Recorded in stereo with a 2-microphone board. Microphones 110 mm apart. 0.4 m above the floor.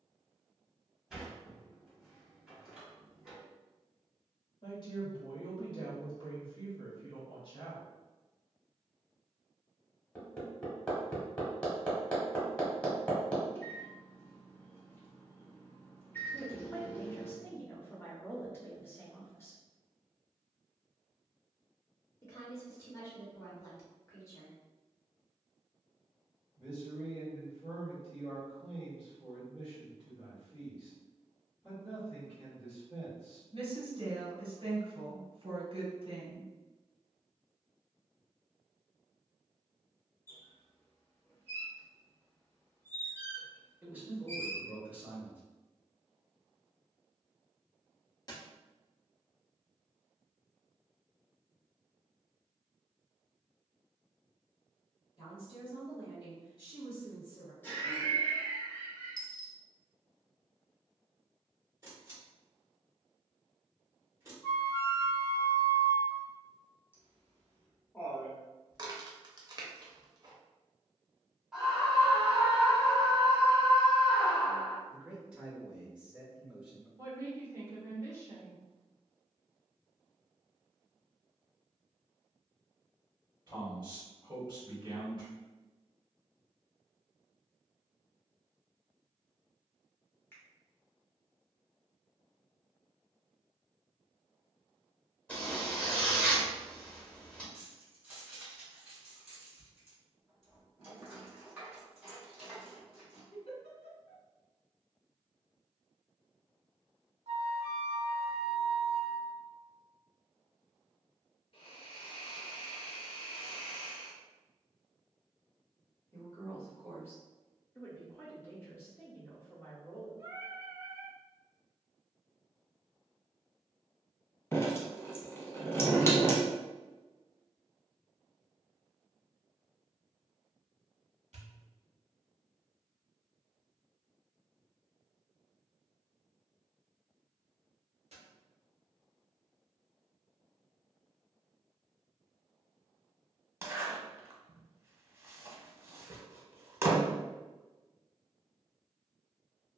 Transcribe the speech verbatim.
My dear boy, you'll be down with brain fever if you don't watch out. It would be quite a dangerous thing, you know, for Viola to be in the same office. The kindness was too much for the poor unplugged creature. Misery and infirmity are claims for admission to thy feast, but nothing can dispense. Missus Dale is thankful for a good thing. It was Smith Oldwick who broke the silence. Downstairs on the landing, she was sipping syrup. Hi. The great tidal wave set in motion. What made you think of ambition? Tom's hopes began. They were girls, of course. It would be quite a dangerous thing, you know, for Viola.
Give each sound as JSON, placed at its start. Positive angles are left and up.
{"t": 1.1, "sound": "a sliding door", "side_deg": -5, "distance_m": 1.3}
{"t": 4.6, "sound": "a woman speaking", "side_deg": 45, "distance_m": 1.4}
{"t": 10.2, "sound": "hammering", "side_deg": 10, "distance_m": 1.0}
{"t": 13.6, "sound": "a microwave", "side_deg": 20, "distance_m": 0.6}
{"t": 16.3, "sound": "a woman speaking", "side_deg": 20, "distance_m": 0.9}
{"t": 22.2, "sound": "a woman speaking", "side_deg": 25, "distance_m": 1.0}
{"t": 26.6, "sound": "a man speaking", "side_deg": 5, "distance_m": 1.6}
{"t": 33.5, "sound": "a woman speaking", "side_deg": -55, "distance_m": 1.3}
{"t": 40.3, "sound": "a squeak", "side_deg": 20, "distance_m": 1.0}
{"t": 43.8, "sound": "a man speaking", "side_deg": -15, "distance_m": 1.0}
{"t": 48.3, "sound": "a dropped coin", "side_deg": 35, "distance_m": 0.6}
{"t": 55.2, "sound": "a woman speaking", "side_deg": 45, "distance_m": 1.7}
{"t": 57.6, "sound": "laughter", "side_deg": 15, "distance_m": 0.9}
{"t": 59.2, "sound": "a dropped coin", "side_deg": 50, "distance_m": 0.7}
{"t": 61.8, "sound": "a camera shutter", "side_deg": -25, "distance_m": 1.3}
{"t": 64.4, "sound": "a flute", "side_deg": 25, "distance_m": 0.9}
{"t": 66.9, "sound": "laughter", "side_deg": 20, "distance_m": 0.8}
{"t": 68.7, "sound": "a crack", "side_deg": -35, "distance_m": 0.6}
{"t": 71.5, "sound": "a scream", "side_deg": -5, "distance_m": 1.1}
{"t": 74.9, "sound": "a man speaking", "side_deg": -10, "distance_m": 0.9}
{"t": 77.0, "sound": "a woman speaking", "side_deg": -30, "distance_m": 1.0}
{"t": 83.5, "sound": "a man speaking", "side_deg": -35, "distance_m": 1.7}
{"t": 90.3, "sound": "a finger snap", "side_deg": 20, "distance_m": 0.8}
{"t": 95.3, "sound": "a zipper", "side_deg": 10, "distance_m": 0.9}
{"t": 97.5, "sound": "keys jangling", "side_deg": -5, "distance_m": 1.5}
{"t": 103.3, "sound": "a giggle", "side_deg": 75, "distance_m": 1.4}
{"t": 107.3, "sound": "a flute", "side_deg": -65, "distance_m": 0.6}
{"t": 111.5, "sound": "a hiss", "side_deg": 55, "distance_m": 0.6}
{"t": 116.1, "sound": "a woman speaking", "side_deg": 25, "distance_m": 1.4}
{"t": 117.8, "sound": "a woman speaking", "side_deg": 20, "distance_m": 1.0}
{"t": 120.2, "sound": "singing", "side_deg": -25, "distance_m": 0.5}
{"t": 124.5, "sound": "dripping", "side_deg": 25, "distance_m": 0.7}
{"t": 131.3, "sound": "a pop", "side_deg": -80, "distance_m": 0.6}
{"t": 138.1, "sound": "a dropped coin", "side_deg": -65, "distance_m": 0.7}
{"t": 143.6, "sound": "a zipper", "side_deg": -25, "distance_m": 0.5}